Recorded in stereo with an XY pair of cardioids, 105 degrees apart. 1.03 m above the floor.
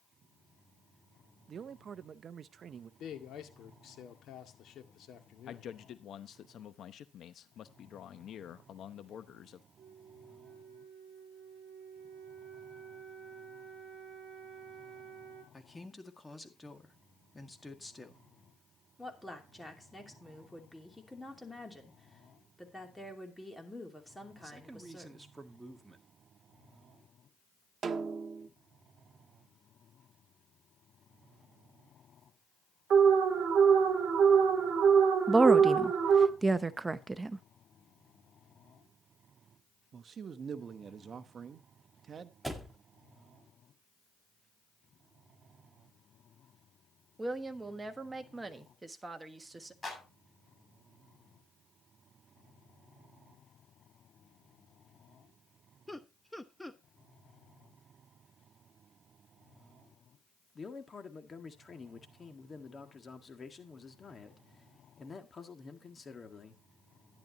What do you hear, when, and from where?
1.5 s a man speaking: 50° right, 0.6 m
3.0 s a man speaking: 65° left, 2.0 m
5.5 s a man speaking: 60° left, 0.8 m
9.8 s a flute: 60° right, 4.5 m
15.5 s a man speaking: 15° left, 2.0 m
19.0 s a woman speaking: 10° left, 3 m
24.4 s a man speaking: 20° right, 1.7 m
27.8 s a snare drum: 45° right, 1.0 m
32.9 s an alarm: 55° right, 2 m
35.3 s a woman speaking: 20° right, 0.7 m
39.9 s a man speaking: 45° right, 1.0 m
42.4 s a door slam: 5° right, 1.7 m
47.2 s a woman speaking: 20° right, 1.4 m
49.8 s a clap: 20° left, 6.5 m
55.9 s laughter: 5° left, 0.9 m
60.5 s a man speaking: 35° left, 1.6 m